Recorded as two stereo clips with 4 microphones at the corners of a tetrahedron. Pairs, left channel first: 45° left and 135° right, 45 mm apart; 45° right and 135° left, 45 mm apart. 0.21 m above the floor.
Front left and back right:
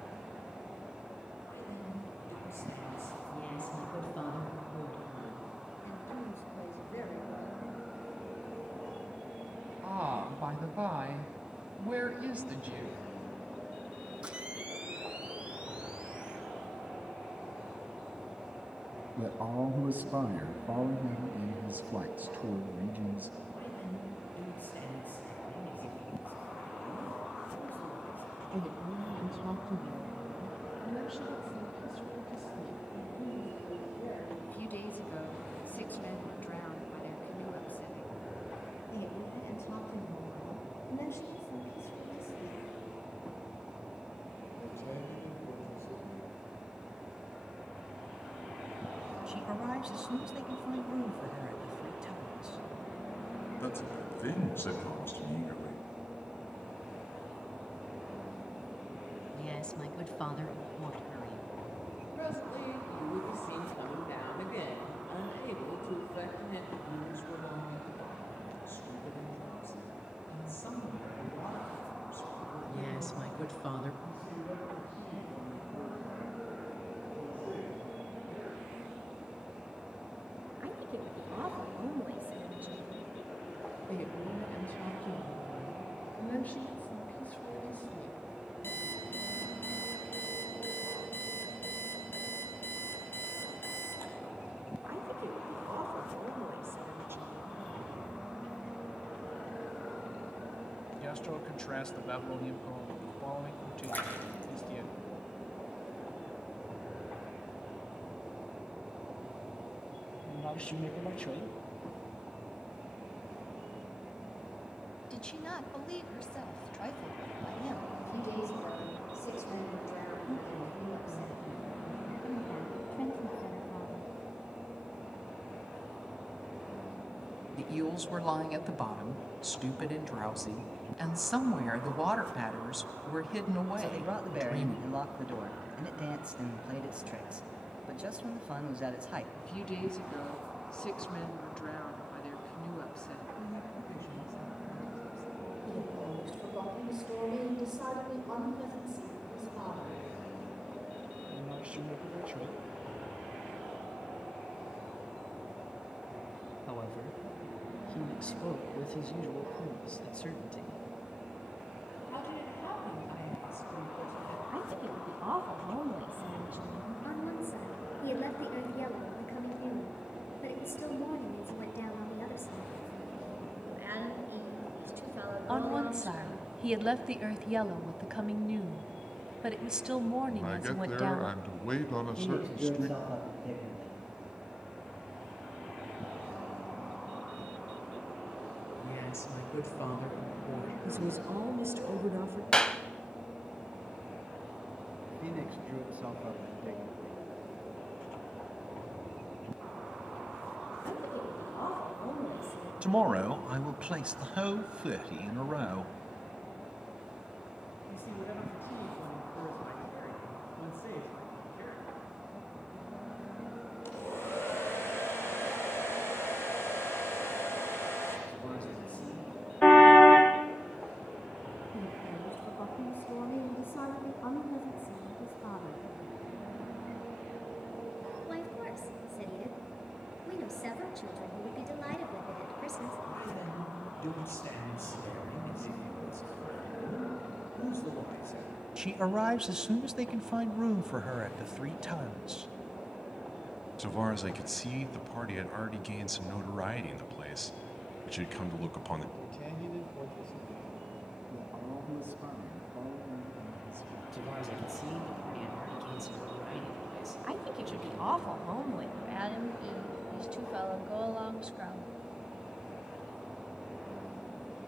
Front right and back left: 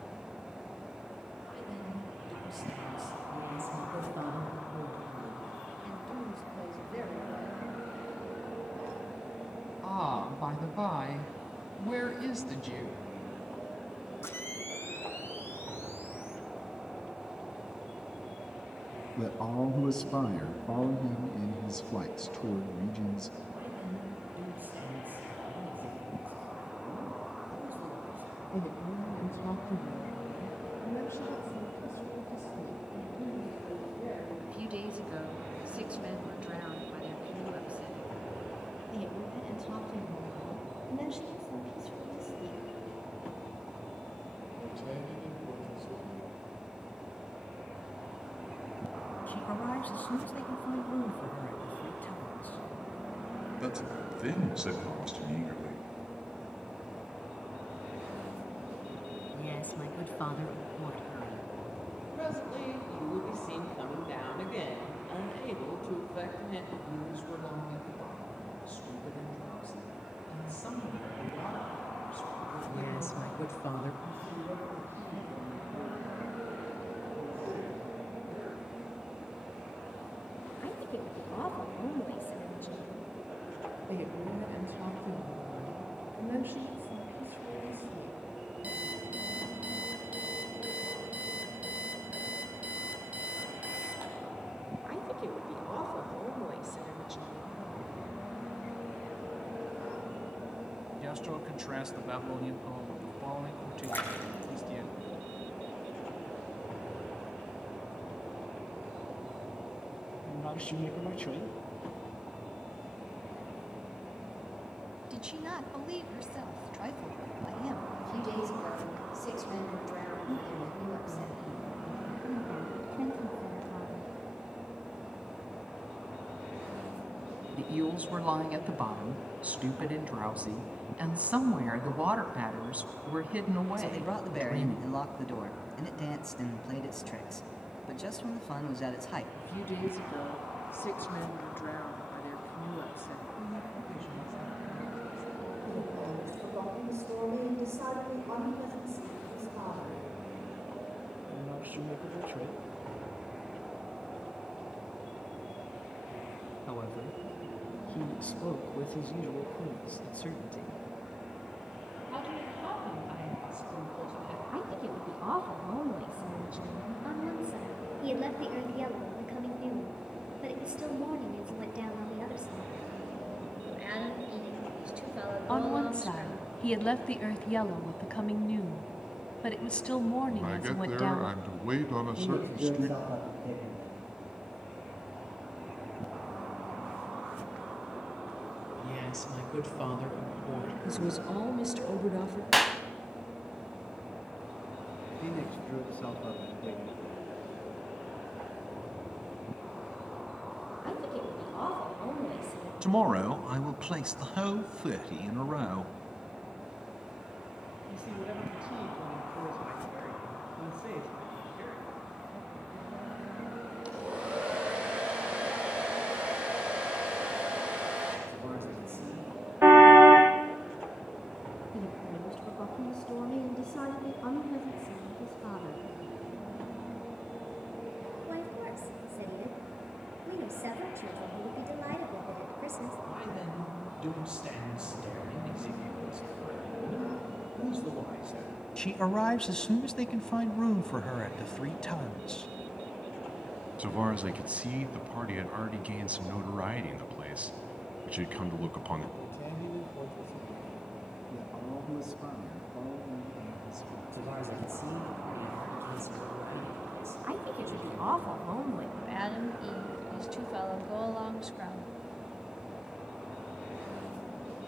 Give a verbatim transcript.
Ah, by the by, where is the Jew? Let all who aspire follow him in his flights toward regions. A few days ago, six men were drowned by their canoe upsetting. They ate with it and talked to him a while, and then she gets them peacefully asleep. She arrives as soon as they can find room for her at the Three Towers. That's a bad thing, said Palmerston eagerly. Yes, my good father won't hurry. Presently, you will be seen coming down again, unable to effect an interviews were lying at the bottom, stupid and drowsy, and somewhere a lot of Yes, my good father. I think it would be awful lonely, said Jean. They get warm and talked to her, and then she gets some peacefully asleep. Castro contrasts the Babylonian poem with the following quotation from Christian. Did she not believe herself trifled by him? A few days ago, six men were drowned in the canoe upset. The eels were lying at the bottom, stupid and drowsy, and somewhere the water padders were hidden away. So they brought the bear in and locked the door, and it danced and played its tricks. But just when the fun was at its height, a few days ago, six men were drowned by their canoe upset. Forgotten the story and decidedly unpleasant scene of his father. And now she make a retreat. However, he spoke with his usual coolness and certainty. How did it happen? I asked him. I think it would be awful lonely, said Jean. On one side, he had left the earth yellow in the coming noon, but it was still morning as he went down on the other side. Adam and Eve, these two fellows. On one side, he had left the earth yellow with the coming noon, but it was still morning as he went down. When I get there, I'm to wait on a certain street. Yes, my good father implored. This was all Mister Oberdoffer. Phoenix drew itself up indignantly. I think it would be awful lonely. Tomorrow, I will place the whole thirty in a row. You see, whatever fatigue one incurs by carrying, one saves by carrying. Decidedly unpleasant scene with his father. Why, of course, said Edith. We know several children who would be delighted with it at Christmas. Why then don't stand staring as if it was crying? Who's the wiser? She arrives as soon as they can find room for her at the Three Towers. So far as I could see, the party had already gained some notoriety in the place, which had come to look upon it. All who aspire follow him. So far as I can see, the party had already gained some notoriety in the place. I think it should be awful lonely. Adam, Eve, these two fellows go along scrum.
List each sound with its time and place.
1.4 s a man speaking: 45° left, 8 m
3.3 s a woman speaking: 105° left, 6 m
5.8 s a woman speaking: 40° left, 5 m
9.8 s a woman speaking: 140° right, 1.7 m
14.2 s a camera shutter: 65° right, 3 m
19.2 s a man speaking: 115° right, 1.3 m
23.5 s a man speaking: 90° left, 5 m
28.5 s a woman speaking: 45° right, 2.5 m
32.9 s a woman speaking: 55° left, 7 m
34.4 s a woman speaking: 80° left, 2.5 m
38.9 s a woman speaking: 55° left, 4.5 m
44.6 s a man speaking: 45° left, 7.5 m
49.3 s a man speaking: 65° right, 1.9 m
53.6 s a man speaking: 60° left, 4 m
59.3 s a woman speaking: 15° right, 1.4 m
62.2 s a woman speaking: 25° left, 6 m
66.7 s a woman speaking: 15° left, 8 m
72.7 s a woman speaking: 35° right, 3.5 m
74.0 s a man speaking: 105° left, 7 m
80.6 s a woman speaking: 85° right, 4 m
83.9 s a woman speaking: 100° left, 5 m
88.6 s an alarm clock: 80° left, 4.5 m
94.9 s a woman speaking: 145° right, 3.5 m
101.0 s a man speaking: 80° left, 1.1 m
103.8 s a splash: straight ahead, 4 m
110.2 s a man speaking: straight ahead, 1.9 m
115.1 s a woman speaking: 90° left, 1.2 m
118.0 s a woman speaking: 40° left, 8.5 m
120.3 s a woman speaking: 50° left, 2.5 m
122.2 s a woman speaking: 85° left, 2 m
127.6 s a woman speaking: 135° left, 1.7 m
133.8 s a man speaking: 110° right, 1.4 m
139.3 s a woman speaking: 20° right, 3 m
143.4 s a woman speaking: 35° left, 5.5 m
145.7 s a woman speaking: 140° left, 9.5 m
151.3 s a man speaking: 165° left, 1.6 m
156.7 s a man speaking: 5° right, 1.5 m
162.1 s a woman speaking: 70° left, 7 m
164.5 s a woman speaking: 175° right, 1.6 m
167.0 s a woman speaking: 70° left, 3.5 m
173.7 s a woman speaking: 160° right, 3.5 m
175.5 s a woman speaking: 75° right, 1.2 m
180.3 s a man speaking: 90° left, 1.0 m
182.0 s a man speaking: 130° left, 6.5 m
188.8 s a woman speaking: 35° left, 4 m
190.8 s a woman speaking: 145° right, 3 m
192.5 s a clap: 45° left, 0.9 m
195.1 s a man speaking: 90° right, 2 m
200.8 s a woman speaking: 35° left, 7 m
202.8 s a man speaking: 175° right, 1.1 m
207.9 s a man speaking: 70° left, 4 m
213.8 s a hair dryer: 70° left, 5.5 m
218.3 s a man speaking: 105° left, 7 m
219.6 s a car horn: 110° left, 5.5 m
221.7 s a woman speaking: 25° left, 2 m
228.3 s a woman speaking: 125° left, 3.5 m
233.1 s a man speaking: 65° left, 6.5 m
238.8 s a man speaking: 80° right, 1.0 m
243.8 s a man speaking: 125° left, 1.1 m
249.2 s a man speaking: 20° right, 4 m
251.3 s a man speaking: 145° right, 2 m
254.1 s a man speaking: 135° left, 6.5 m
257.2 s a woman speaking: 155° left, 1.5 m
259.0 s a woman speaking: 170° right, 1.0 m